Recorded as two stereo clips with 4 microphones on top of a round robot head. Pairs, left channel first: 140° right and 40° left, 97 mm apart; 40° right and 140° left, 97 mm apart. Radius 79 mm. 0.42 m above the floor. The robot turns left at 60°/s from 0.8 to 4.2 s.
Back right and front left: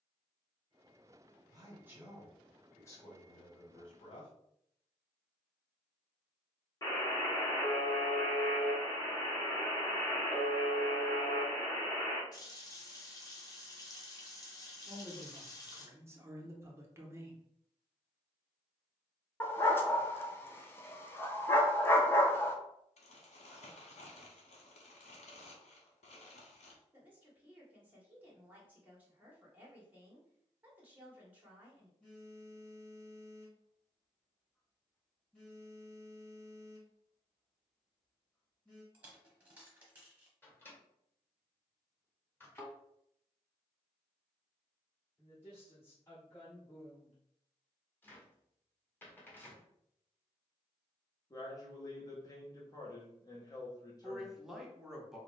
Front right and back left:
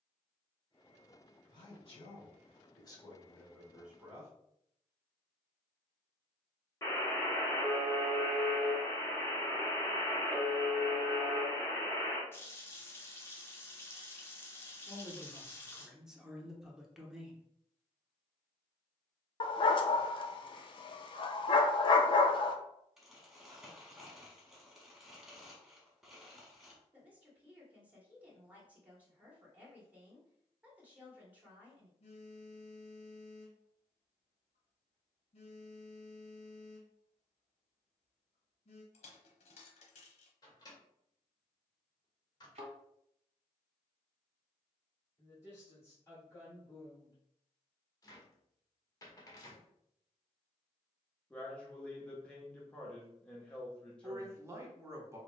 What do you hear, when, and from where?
1.5 s a man speaking: straight ahead, 1.2 m; by 4.3 s 160° right, 1.2 m
6.8 s a buzzer: 95° right, 1.6 m
12.3 s a running tap: 100° right, 0.9 m
14.9 s a man speaking: 60° left, 0.9 m
19.4 s a dog barking: 75° right, 0.5 m
23.0 s crumpling: 135° right, 0.8 m
26.9 s a woman speaking: 85° left, 1.4 m
32.0 s a phone buzzing: 60° right, 1.4 m
38.9 s a dropped coin: 35° right, 0.8 m
40.4 s a microwave: 75° right, 1.5 m
42.5 s a thud: 150° left, 1.1 m
45.2 s a woman speaking: 85° right, 1.9 m
48.0 s a cupboard door: 80° right, 1.3 m
51.3 s a man speaking: 115° right, 0.9 m
54.0 s a man speaking: 120° left, 1.0 m